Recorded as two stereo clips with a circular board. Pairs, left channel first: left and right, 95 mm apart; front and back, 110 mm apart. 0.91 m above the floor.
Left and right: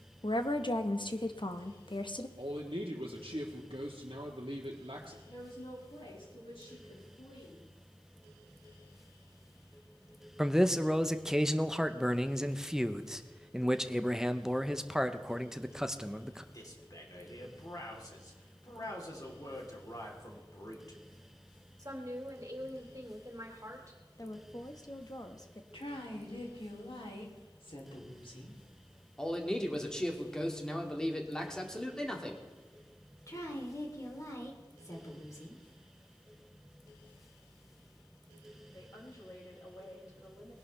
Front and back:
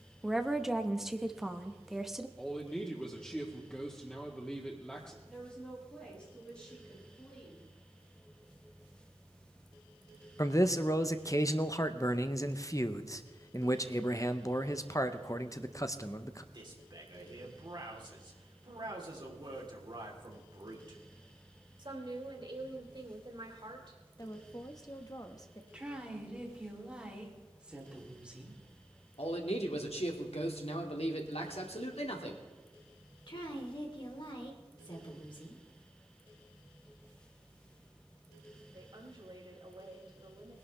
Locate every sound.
0.2 s a woman speaking: 95° left, 1.1 m
2.4 s a man speaking: 80° right, 1.5 m
5.2 s a woman speaking: 80° left, 7.5 m
10.4 s a man speaking: 10° right, 0.7 m
16.5 s a man speaking: 135° left, 3 m
21.8 s a woman speaking: 140° right, 3 m
24.2 s a woman speaking: 50° left, 1.4 m
25.7 s a woman speaking: 100° left, 3 m
29.2 s a man speaking: 10° left, 2 m
33.3 s a woman speaking: 40° left, 3 m
38.7 s a woman speaking: 140° left, 5.5 m